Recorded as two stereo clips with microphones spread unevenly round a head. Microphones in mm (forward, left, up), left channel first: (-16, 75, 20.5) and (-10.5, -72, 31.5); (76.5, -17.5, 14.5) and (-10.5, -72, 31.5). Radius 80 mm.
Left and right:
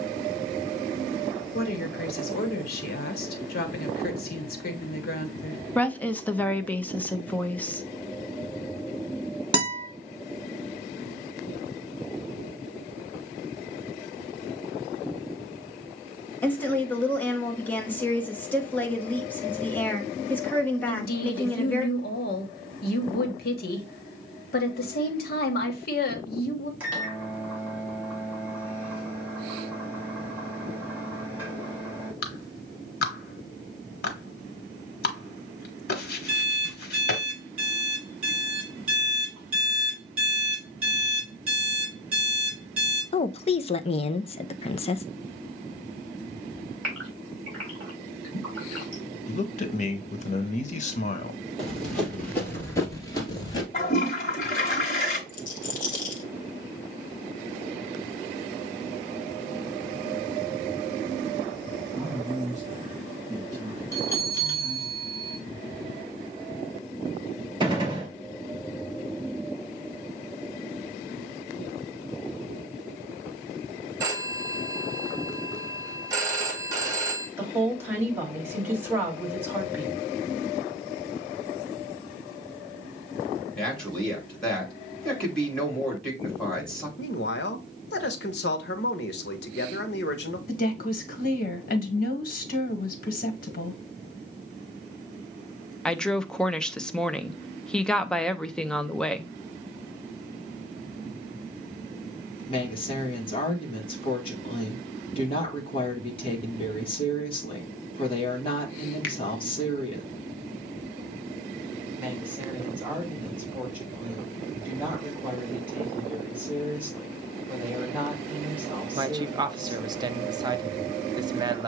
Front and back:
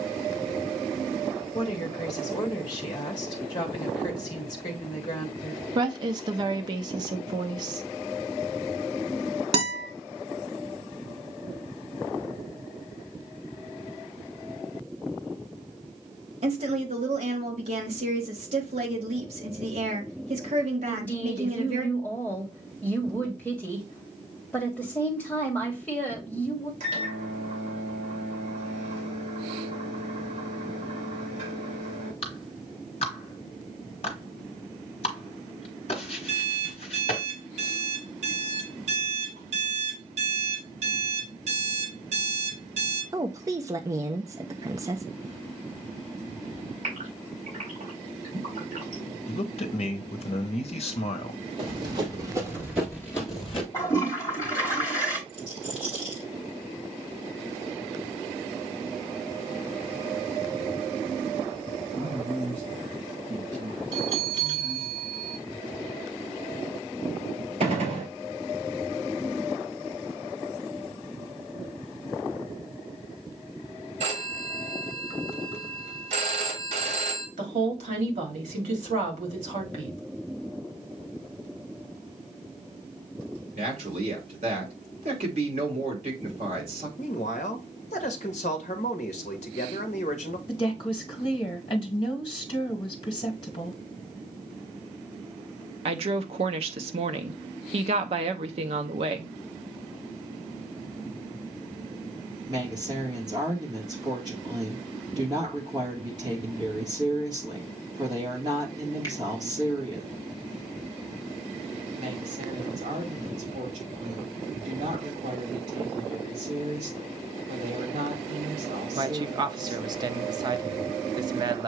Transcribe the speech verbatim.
What are your grace's orders? She asked, dropping a curtsy and scraping the ground with her. Breath is the very basis of voice. Instantly, the little animal began a series of stiff-legged leaps into the air, his curving back Indeed, making it a very... If you knew all, you would pity. But at the same time, I fear you would... Oh, please let me in, said the princess. He looked at me with an uneasy smile. The whole tiny body seemed to throb with its heartbeat. Naturally, after that, there could be no more dignified suck. Meanwhile, let us consult harmoniously together on the original... The deck was clear, and no stir was perceptible. I drove Cornish this morning. He got by everything on the way. Mangasarian's arguments, fortunately, do not require to be taken very seriously, for they are not in themselves serious. Mangasarian's arguments, fortunately, do not require to be taken very seriously, for they are not in themselves serious. My chief officer was standing beside him. This man let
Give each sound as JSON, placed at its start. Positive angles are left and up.
{"t": 1.5, "sound": "a woman speaking", "azimuth_deg": 85, "distance_m": 1.2}
{"t": 5.8, "sound": "a woman speaking", "azimuth_deg": 165, "distance_m": 0.6}
{"t": 9.5, "sound": "a guitar", "azimuth_deg": -150, "distance_m": 1.8}
{"t": 16.4, "sound": "a woman speaking", "azimuth_deg": 170, "distance_m": 1.2}
{"t": 20.9, "sound": "a woman speaking", "azimuth_deg": 110, "distance_m": 1.2}
{"t": 26.8, "sound": "a microwave", "azimuth_deg": -170, "distance_m": 2.0}
{"t": 32.2, "sound": "a clap", "azimuth_deg": 70, "distance_m": 1.2}
{"t": 36.3, "sound": "an alarm clock", "azimuth_deg": -170, "distance_m": 4.0}
{"t": 43.1, "sound": "a woman speaking", "azimuth_deg": 145, "distance_m": 0.5}
{"t": 46.8, "sound": "a gasp", "azimuth_deg": 175, "distance_m": 4.0}
{"t": 49.3, "sound": "a man speaking", "azimuth_deg": 50, "distance_m": 0.8}
{"t": 51.6, "sound": "running footsteps", "azimuth_deg": -175, "distance_m": 2.5}
{"t": 53.7, "sound": "a toilet flushing", "azimuth_deg": 110, "distance_m": 1.5}
{"t": 55.3, "sound": "a rattle", "azimuth_deg": 125, "distance_m": 1.0}
{"t": 62.0, "sound": "a man speaking", "azimuth_deg": -155, "distance_m": 1.9}
{"t": 63.9, "sound": "a bell", "azimuth_deg": 165, "distance_m": 1.9}
{"t": 67.6, "sound": "a gunshot", "azimuth_deg": -150, "distance_m": 2.5}
{"t": 74.0, "sound": "a phone ringing", "azimuth_deg": -155, "distance_m": 1.6}
{"t": 77.4, "sound": "a woman speaking", "azimuth_deg": -165, "distance_m": 2.5}
{"t": 83.5, "sound": "a man speaking", "azimuth_deg": 175, "distance_m": 3.0}
{"t": 87.0, "sound": "a man speaking", "azimuth_deg": 70, "distance_m": 0.9}
{"t": 90.5, "sound": "a woman speaking", "azimuth_deg": 75, "distance_m": 1.4}
{"t": 95.8, "sound": "a woman speaking", "azimuth_deg": 175, "distance_m": 0.6}
{"t": 102.5, "sound": "a woman speaking", "azimuth_deg": 150, "distance_m": 1.2}
{"t": 109.0, "sound": "a finger snap", "azimuth_deg": 100, "distance_m": 0.8}
{"t": 112.0, "sound": "a woman speaking", "azimuth_deg": -165, "distance_m": 2.5}
{"t": 119.0, "sound": "a man speaking", "azimuth_deg": -130, "distance_m": 0.5}